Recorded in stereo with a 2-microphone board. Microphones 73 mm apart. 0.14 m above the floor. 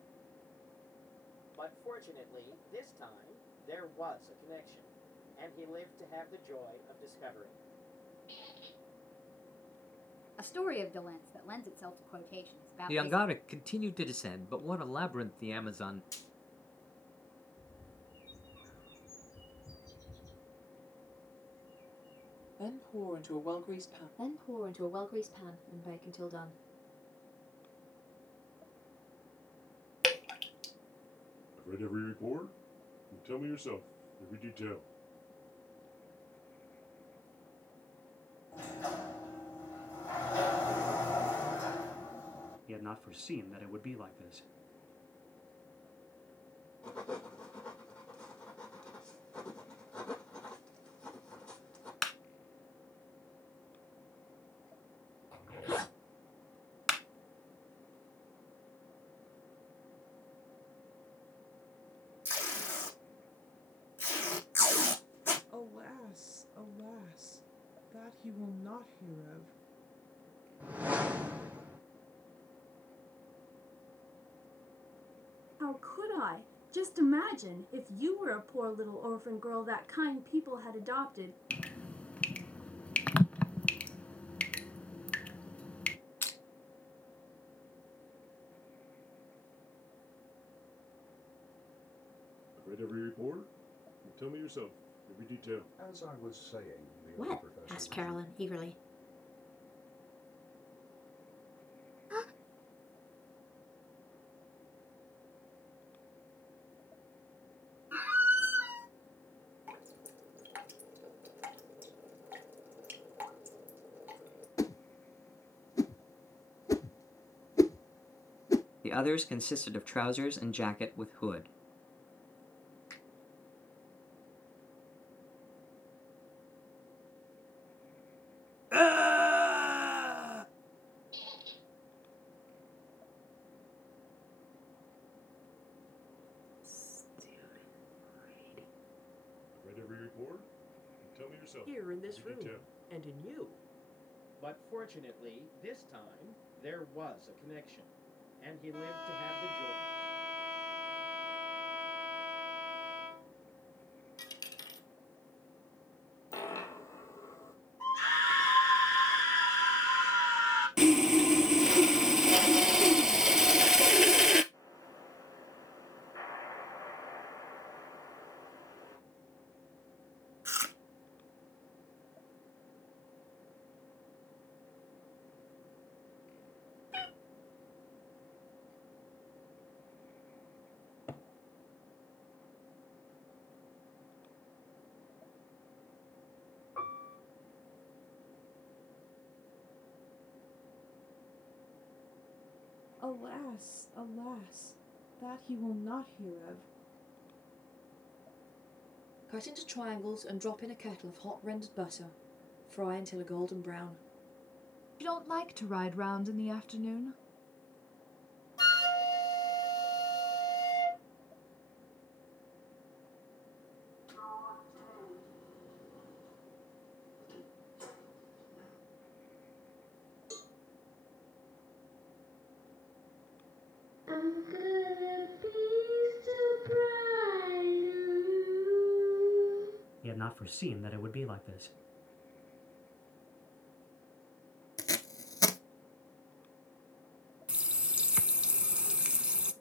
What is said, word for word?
But fortunately, this time, there was a connection, and he lived to have the joy of discovering it. A story of Delence that lends itself to quotations. About the Angara continued to descend, but what a labyrinth the Amazon... Then pour into a well-greased pan. Then pour into a well-greased pan and bake until done. I've read every report. And tell me yourself, every detail. He had not foreseen that it would be like this. Alas, alas, that he will not hear of. How could I? Just imagine if you were a poor little orphan girl that kind people had adopted. I've read every report. Tell me yourself. Every detail. As I was saying, the what? Professor asked Carolyn eagerly. The others consisted of trousers and jacket with hood. Here in this room, and in you. But fortunately, this time, there was a connection, and he lived to have the joy. Alas, alas, that he will not hear of. Cut into triangles and drop in a kettle of hot rendered butter. Fry until a golden brown. You don't like to ride round in the afternoon? He had not foreseen that it would be like this.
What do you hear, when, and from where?
1.6 s a man speaking: 40° left (ahead or behind), 4 m
8.3 s a squeak: 30° left (ahead or behind), 2.5 m
10.4 s a woman speaking: 25° left (ahead or behind), 1.2 m
12.9 s a man speaking: 15° left (ahead or behind), 1.1 m
16.1 s frying: 45° left (ahead or behind), 5.5 m
17.6 s a bird: 45° left (ahead or behind), 4.5 m
22.6 s a woman speaking: 35° left (ahead or behind), 4.5 m
24.2 s a woman speaking: 20° left (ahead or behind), 5 m
30.0 s dripping: 5° left (ahead or behind), 1.9 m
31.6 s a man speaking: 30° left (ahead or behind), 3.5 m
38.5 s a sliding door: 30° left (ahead or behind), 6.5 m
42.7 s a man speaking: 10° right (ahead or behind), 1.5 m
46.8 s writing: 20° left (ahead or behind), 3.5 m
52.0 s a clap: 5° left (ahead or behind), 1.5 m
55.3 s a zipper: 30° left (ahead or behind), 3.5 m
56.9 s a clap: 5° right (ahead or behind), 1.5 m
62.2 s tape being pulled: 30° left (ahead or behind), 4.5 m
65.5 s a woman speaking: 10° right (ahead or behind), 1.8 m
70.6 s a whoosh: 20° right (ahead or behind), 1.2 m
75.6 s a woman speaking: 45° right (ahead or behind), 1.4 m
81.5 s dripping: 20° left (ahead or behind), 0.5 m
86.2 s crushing: 30° left (ahead or behind), 1.9 m
92.6 s a man speaking: 40° right (ahead or behind), 1.8 m
95.8 s a man speaking: 40° left (ahead or behind), 5.5 m
97.2 s a woman speaking: 10° left (ahead or behind), 1.6 m
102.1 s a gasp: 20° right (ahead or behind), 0.6 m
107.9 s a squeak: 30° right (ahead or behind), 0.7 m
109.7 s dripping: 25° right (ahead or behind), 2 m
114.6 s a whoosh: 55° left (ahead or behind), 0.8 m
118.8 s a man speaking: 20° left (ahead or behind), 1.1 m
122.9 s a finger snap: 35° left (ahead or behind), 5 m
128.7 s a shout: 25° right (ahead or behind), 1.1 m
131.1 s a squeak: 65° right (ahead or behind), 2 m
136.6 s whispering: 35° right (ahead or behind), 1.7 m
139.6 s a man speaking: centre (ahead or behind), 3 m
141.7 s a woman speaking: centre (ahead or behind), 1.4 m
144.4 s a man speaking: 10° left (ahead or behind), 2.5 m
148.7 s a violin: 15° right (ahead or behind), 2 m
154.2 s a dropped coin: 65° left (ahead or behind), 1.5 m
156.3 s a dropped coin: 45° left (ahead or behind), 1.2 m
157.8 s a scream: 35° left (ahead or behind), 5.5 m
160.8 s sawing: 5° right (ahead or behind), 0.6 m
164.5 s an explosion: 55° left (ahead or behind), 3 m
170.4 s chewing: 40° right (ahead or behind), 0.7 m
176.9 s a cat meowing: 30° right (ahead or behind), 1.8 m
181.1 s a cupboard door: 35° left (ahead or behind), 1.1 m
186.8 s a piano: 25° left (ahead or behind), 5 m
193.0 s a woman speaking: 25° left (ahead or behind), 3.5 m
199.3 s a woman speaking: 10° left (ahead or behind), 3 m
205.0 s a woman speaking: 15° left (ahead or behind), 1.1 m
208.6 s a flute: 65° left (ahead or behind), 1.6 m
214.1 s a sliding door: 20° left (ahead or behind), 5 m
220.3 s a cowbell: 50° right (ahead or behind), 2.5 m
224.1 s singing: 60° right (ahead or behind), 0.5 m
230.0 s a man speaking: 30° left (ahead or behind), 1.9 m
234.8 s tape being pulled: 60° left (ahead or behind), 0.9 m
237.5 s a running tap: 15° right (ahead or behind), 0.8 m